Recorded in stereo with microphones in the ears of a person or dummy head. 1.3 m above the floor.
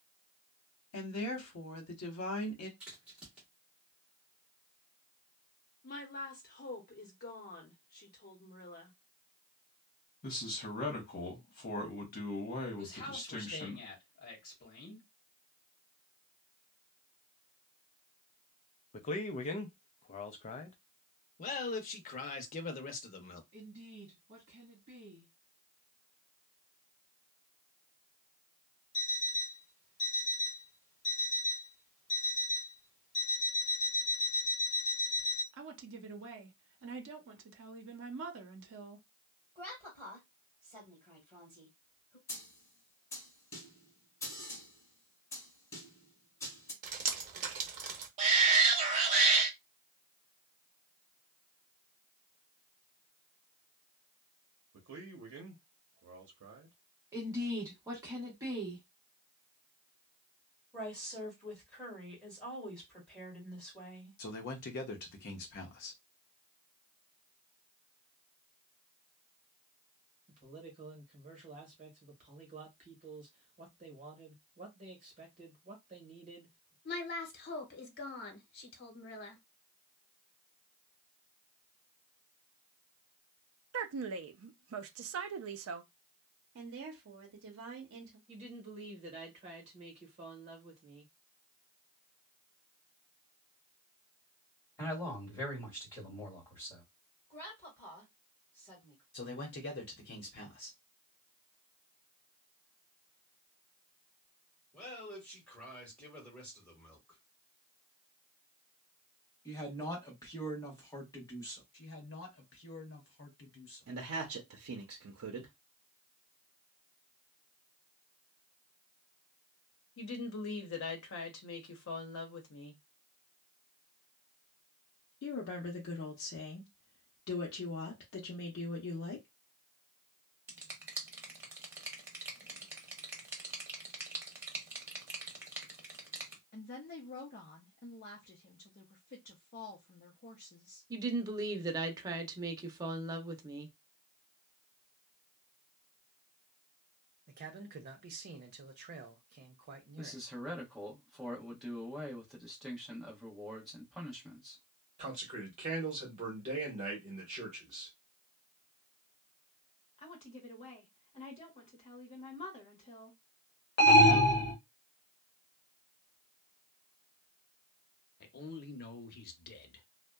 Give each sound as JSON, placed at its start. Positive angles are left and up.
{"t": 0.9, "sound": "a woman speaking", "side_deg": 80, "distance_m": 0.9}
{"t": 2.8, "sound": "a crack", "side_deg": -5, "distance_m": 1.3}
{"t": 5.8, "sound": "a woman speaking", "side_deg": 40, "distance_m": 0.9}
{"t": 10.2, "sound": "a man speaking", "side_deg": 45, "distance_m": 1.1}
{"t": 12.8, "sound": "a man speaking", "side_deg": 45, "distance_m": 1.0}
{"t": 18.9, "sound": "a man speaking", "side_deg": 35, "distance_m": 0.5}
{"t": 21.4, "sound": "a man speaking", "side_deg": 45, "distance_m": 0.6}
{"t": 23.5, "sound": "a woman speaking", "side_deg": -40, "distance_m": 1.3}
{"t": 28.9, "sound": "an alarm clock", "side_deg": 40, "distance_m": 0.9}
{"t": 35.5, "sound": "a woman speaking", "side_deg": -65, "distance_m": 0.7}
{"t": 39.5, "sound": "a woman speaking", "side_deg": 10, "distance_m": 1.6}
{"t": 42.3, "sound": "a snare drum", "side_deg": 20, "distance_m": 1.3}
{"t": 46.8, "sound": "dripping", "side_deg": -45, "distance_m": 0.8}
{"t": 48.2, "sound": "a shout", "side_deg": -40, "distance_m": 0.7}
{"t": 54.7, "sound": "a man speaking", "side_deg": -75, "distance_m": 0.7}
{"t": 57.1, "sound": "a woman speaking", "side_deg": -15, "distance_m": 1.2}
{"t": 60.7, "sound": "a woman speaking", "side_deg": 0, "distance_m": 1.5}
{"t": 64.2, "sound": "a man speaking", "side_deg": 55, "distance_m": 0.7}
{"t": 70.3, "sound": "a man speaking", "side_deg": -35, "distance_m": 1.2}
{"t": 76.8, "sound": "a woman speaking", "side_deg": 55, "distance_m": 1.0}
{"t": 83.7, "sound": "a woman speaking", "side_deg": -70, "distance_m": 0.5}
{"t": 86.5, "sound": "a woman speaking", "side_deg": -70, "distance_m": 0.7}
{"t": 88.3, "sound": "a woman speaking", "side_deg": -30, "distance_m": 1.2}
{"t": 94.8, "sound": "a man speaking", "side_deg": 15, "distance_m": 1.6}
{"t": 97.3, "sound": "a woman speaking", "side_deg": 15, "distance_m": 1.6}
{"t": 99.1, "sound": "a man speaking", "side_deg": 50, "distance_m": 0.9}
{"t": 104.7, "sound": "a man speaking", "side_deg": 5, "distance_m": 1.4}
{"t": 109.5, "sound": "a man speaking", "side_deg": 15, "distance_m": 1.2}
{"t": 111.7, "sound": "a man speaking", "side_deg": 55, "distance_m": 1.0}
{"t": 113.9, "sound": "a man speaking", "side_deg": -75, "distance_m": 0.6}
{"t": 120.0, "sound": "a woman speaking", "side_deg": 65, "distance_m": 0.8}
{"t": 125.2, "sound": "a woman speaking", "side_deg": 60, "distance_m": 0.6}
{"t": 130.5, "sound": "a finger snap", "side_deg": -10, "distance_m": 0.7}
{"t": 136.5, "sound": "a woman speaking", "side_deg": 40, "distance_m": 0.6}
{"t": 140.9, "sound": "a woman speaking", "side_deg": -20, "distance_m": 0.6}
{"t": 147.3, "sound": "a man speaking", "side_deg": -50, "distance_m": 0.7}
{"t": 150.0, "sound": "a man speaking", "side_deg": 0, "distance_m": 0.9}
{"t": 155.0, "sound": "a man speaking", "side_deg": -35, "distance_m": 1.2}
{"t": 160.0, "sound": "a woman speaking", "side_deg": 35, "distance_m": 1.0}
{"t": 163.8, "sound": "an alarm", "side_deg": 45, "distance_m": 1.0}
{"t": 168.2, "sound": "a man speaking", "side_deg": 55, "distance_m": 0.7}